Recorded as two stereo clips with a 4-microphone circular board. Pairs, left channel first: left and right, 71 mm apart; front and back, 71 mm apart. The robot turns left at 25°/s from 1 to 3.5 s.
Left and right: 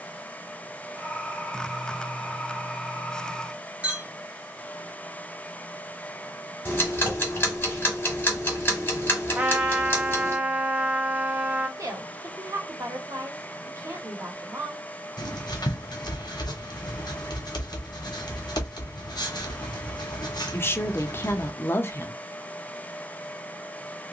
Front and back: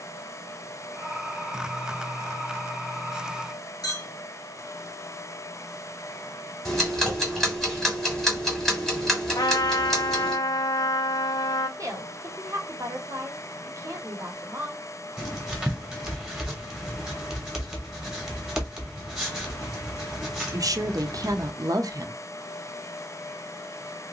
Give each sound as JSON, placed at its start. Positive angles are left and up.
{"t": 3.8, "sound": "a clink", "azimuth_deg": -15, "distance_m": 1.4}
{"t": 6.7, "sound": "ticking", "azimuth_deg": 80, "distance_m": 1.3}
{"t": 9.3, "sound": "a trumpet", "azimuth_deg": -20, "distance_m": 0.6}
{"t": 11.8, "sound": "a woman speaking", "azimuth_deg": -135, "distance_m": 1.0}
{"t": 15.2, "sound": "writing", "azimuth_deg": 95, "distance_m": 0.9}
{"t": 20.5, "sound": "a woman speaking", "azimuth_deg": 145, "distance_m": 0.5}